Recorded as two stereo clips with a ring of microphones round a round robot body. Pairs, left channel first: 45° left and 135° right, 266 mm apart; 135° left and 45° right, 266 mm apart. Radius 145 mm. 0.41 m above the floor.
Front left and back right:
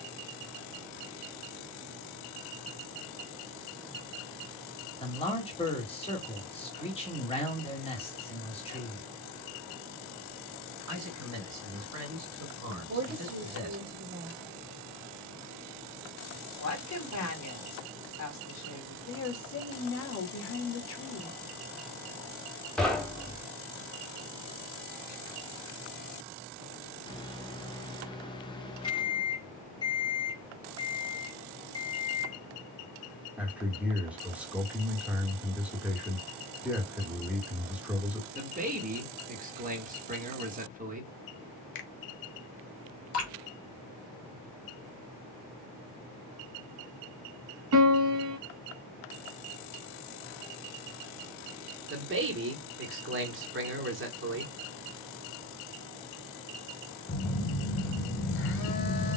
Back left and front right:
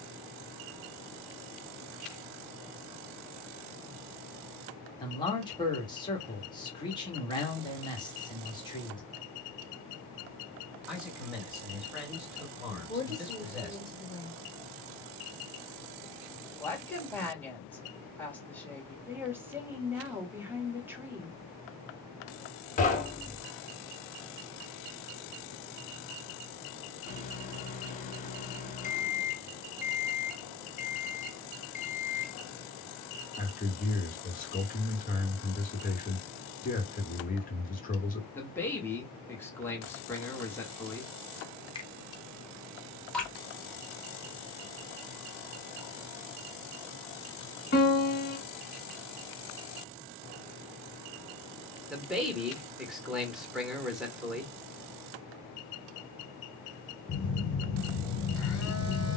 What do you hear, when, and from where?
5.0 s a man speaking: 80° left, 1.4 m
10.9 s a man speaking: 130° right, 2 m
12.8 s a woman speaking: 150° right, 1.3 m
16.6 s a woman speaking: 50° left, 1.5 m
19.1 s a woman speaking: 35° left, 1.2 m
22.8 s knocking: 130° left, 1.0 m
27.1 s a microwave: 105° left, 0.8 m
33.4 s a man speaking: 145° left, 1.3 m
38.4 s a man speaking: 150° right, 1.2 m
41.8 s a finger snap: 70° left, 0.8 m
43.1 s dripping: 50° left, 1.5 m
47.7 s a piano: 170° right, 1.2 m
51.9 s a man speaking: 130° right, 1.2 m
57.1 s a phone buzzing: 90° left, 1.0 m